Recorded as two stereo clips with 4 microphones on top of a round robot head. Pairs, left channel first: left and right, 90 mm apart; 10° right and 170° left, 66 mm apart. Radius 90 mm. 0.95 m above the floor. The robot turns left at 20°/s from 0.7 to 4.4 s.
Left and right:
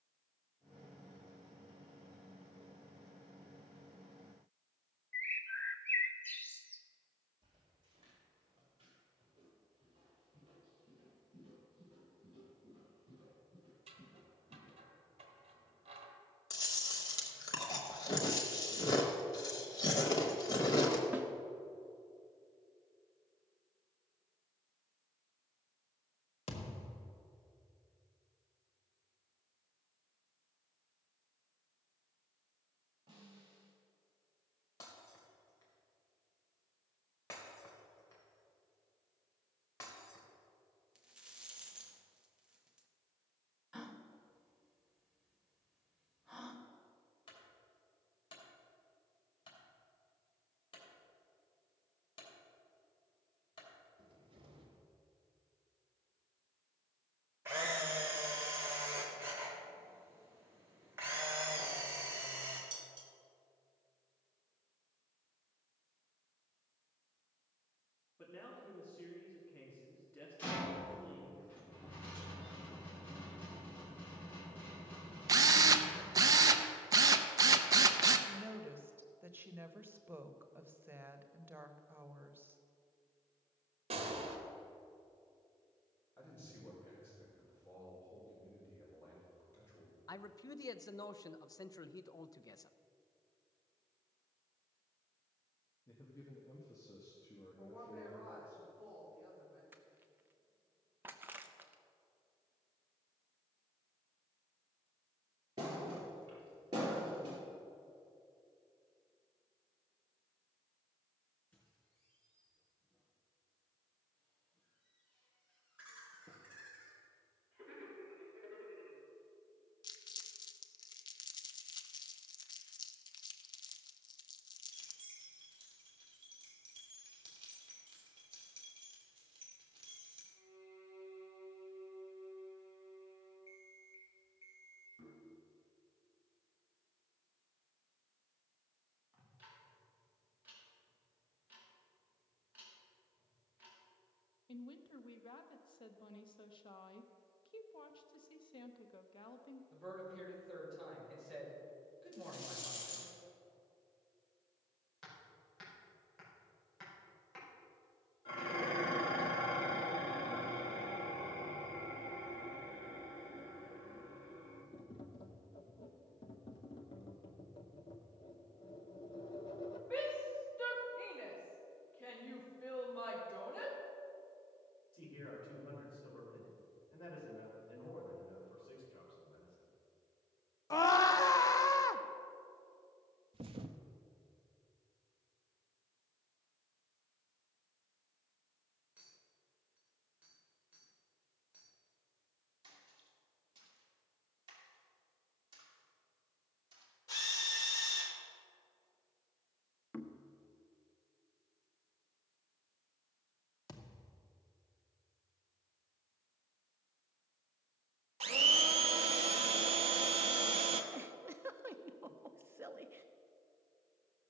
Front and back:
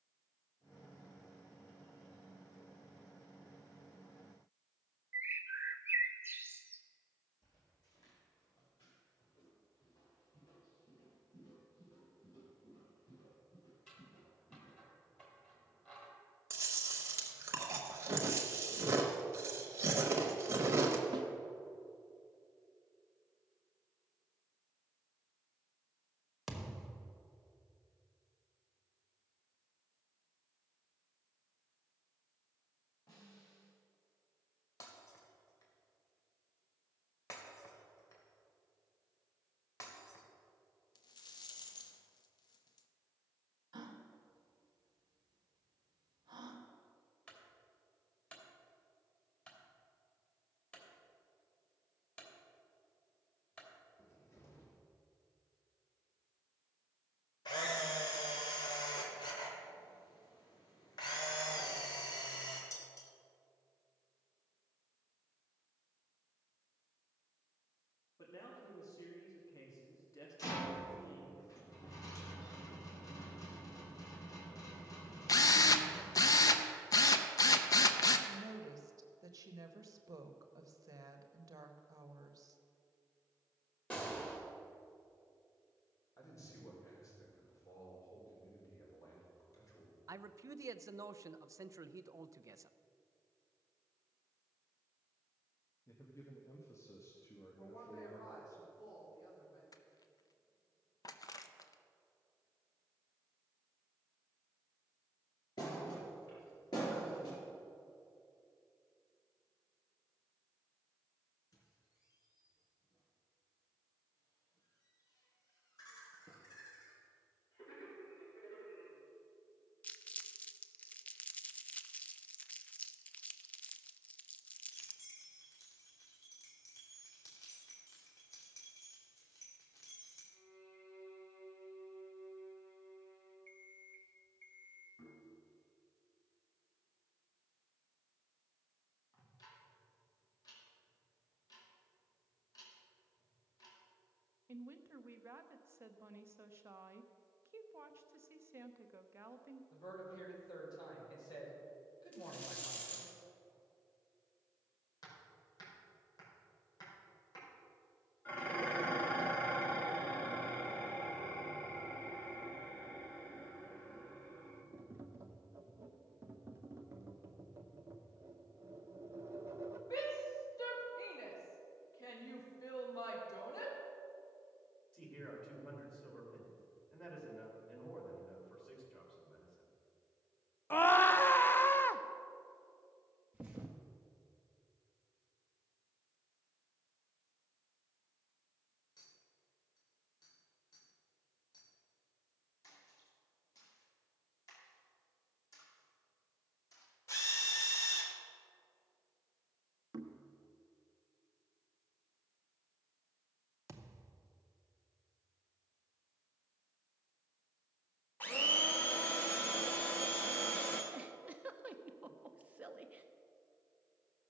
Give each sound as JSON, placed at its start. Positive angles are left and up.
{"t": 5.1, "sound": "a bird", "azimuth_deg": 145, "distance_m": 0.9}
{"t": 7.4, "sound": "footsteps", "azimuth_deg": -40, "distance_m": 2.5}
{"t": 13.9, "sound": "scissors", "azimuth_deg": -90, "distance_m": 1.3}
{"t": 16.5, "sound": "chewing", "azimuth_deg": 130, "distance_m": 1.0}
{"t": 21.1, "sound": "a snare drum", "azimuth_deg": -160, "distance_m": 0.7}
{"t": 26.5, "sound": "a thud", "azimuth_deg": 85, "distance_m": 1.1}
{"t": 33.1, "sound": "a snare drum", "azimuth_deg": -40, "distance_m": 4.5}
{"t": 34.8, "sound": "breaking glass", "azimuth_deg": 25, "distance_m": 2.0}
{"t": 41.0, "sound": "a rattle", "azimuth_deg": -10, "distance_m": 0.6}
{"t": 43.7, "sound": "a gasp", "azimuth_deg": 180, "distance_m": 1.1}
{"t": 47.3, "sound": "a clunk", "azimuth_deg": 60, "distance_m": 3.0}
{"t": 54.0, "sound": "a cupboard door", "azimuth_deg": -60, "distance_m": 1.4}
{"t": 57.5, "sound": "a camera shutter", "azimuth_deg": -20, "distance_m": 1.5}
{"t": 62.7, "sound": "dishes clattering", "azimuth_deg": -50, "distance_m": 1.2}
{"t": 68.2, "sound": "a man speaking", "azimuth_deg": 20, "distance_m": 2.0}
{"t": 70.4, "sound": "a rattle", "azimuth_deg": 15, "distance_m": 2.5}
{"t": 75.3, "sound": "a drill", "azimuth_deg": -40, "distance_m": 0.6}
{"t": 78.3, "sound": "a woman speaking", "azimuth_deg": -160, "distance_m": 0.9}
{"t": 83.9, "sound": "a gunshot", "azimuth_deg": -85, "distance_m": 1.3}
{"t": 86.2, "sound": "a man speaking", "azimuth_deg": 25, "distance_m": 4.0}
{"t": 90.1, "sound": "a man speaking", "azimuth_deg": 135, "distance_m": 0.5}
{"t": 95.9, "sound": "a man speaking", "azimuth_deg": 30, "distance_m": 1.2}
{"t": 97.6, "sound": "a woman speaking", "azimuth_deg": -15, "distance_m": 3.5}
{"t": 99.7, "sound": "crushing", "azimuth_deg": -25, "distance_m": 0.7}
{"t": 105.6, "sound": "a thud", "azimuth_deg": -40, "distance_m": 4.0}
{"t": 111.5, "sound": "a squeak", "azimuth_deg": 15, "distance_m": 2.5}
{"t": 115.8, "sound": "laughter", "azimuth_deg": -15, "distance_m": 3.0}
{"t": 119.8, "sound": "crumpling", "azimuth_deg": 55, "distance_m": 0.7}
{"t": 124.7, "sound": "keys jangling", "azimuth_deg": -50, "distance_m": 2.5}
{"t": 130.3, "sound": "a violin", "azimuth_deg": 40, "distance_m": 4.5}
{"t": 133.5, "sound": "an alarm clock", "azimuth_deg": 55, "distance_m": 2.0}
{"t": 135.0, "sound": "knocking", "azimuth_deg": -55, "distance_m": 4.5}
{"t": 139.1, "sound": "ticking", "azimuth_deg": -20, "distance_m": 3.0}
{"t": 144.5, "sound": "a woman speaking", "azimuth_deg": 120, "distance_m": 0.9}
{"t": 149.7, "sound": "a man speaking", "azimuth_deg": 0, "distance_m": 4.0}
{"t": 152.1, "sound": "a rattle", "azimuth_deg": 55, "distance_m": 2.5}
{"t": 155.0, "sound": "hammering", "azimuth_deg": 5, "distance_m": 4.5}
{"t": 158.2, "sound": "dishes clattering", "azimuth_deg": 55, "distance_m": 2.0}
{"t": 164.7, "sound": "tapping", "azimuth_deg": 120, "distance_m": 0.7}
{"t": 169.9, "sound": "a shout", "azimuth_deg": 15, "distance_m": 2.5}
{"t": 174.9, "sound": "a man speaking", "azimuth_deg": 60, "distance_m": 3.0}
{"t": 180.7, "sound": "a scream", "azimuth_deg": 45, "distance_m": 0.7}
{"t": 183.3, "sound": "a thud", "azimuth_deg": -115, "distance_m": 0.5}
{"t": 189.0, "sound": "a clink", "azimuth_deg": -15, "distance_m": 2.5}
{"t": 192.6, "sound": "a splash", "azimuth_deg": -45, "distance_m": 2.5}
{"t": 197.1, "sound": "a drill", "azimuth_deg": 30, "distance_m": 1.8}
{"t": 199.9, "sound": "knocking", "azimuth_deg": 160, "distance_m": 0.8}
{"t": 203.7, "sound": "a thud", "azimuth_deg": 135, "distance_m": 0.6}
{"t": 208.2, "sound": "a blender", "azimuth_deg": -80, "distance_m": 0.7}
{"t": 210.9, "sound": "a giggle", "azimuth_deg": -140, "distance_m": 0.7}